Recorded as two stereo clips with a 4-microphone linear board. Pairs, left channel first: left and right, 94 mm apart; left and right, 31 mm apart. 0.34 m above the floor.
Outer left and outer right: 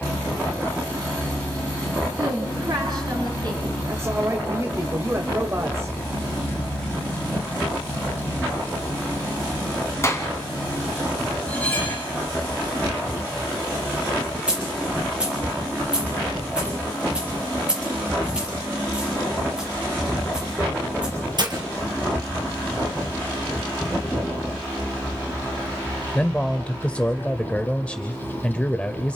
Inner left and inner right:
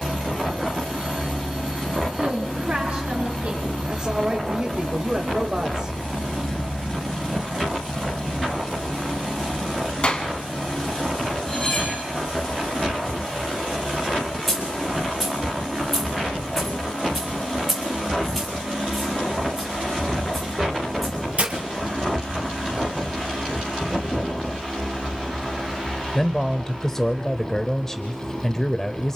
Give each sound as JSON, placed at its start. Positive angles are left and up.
{"t": 2.2, "sound": "a woman speaking", "side_deg": -50, "distance_m": 10.0}
{"t": 3.8, "sound": "a man speaking", "side_deg": -30, "distance_m": 1.6}
{"t": 10.0, "sound": "a clap", "side_deg": 30, "distance_m": 2.0}
{"t": 11.5, "sound": "cutlery clinking", "side_deg": 15, "distance_m": 8.0}
{"t": 14.5, "sound": "a dropped coin", "side_deg": -10, "distance_m": 4.0}
{"t": 21.4, "sound": "breaking glass", "side_deg": -50, "distance_m": 2.5}
{"t": 26.1, "sound": "a man speaking", "side_deg": 15, "distance_m": 0.9}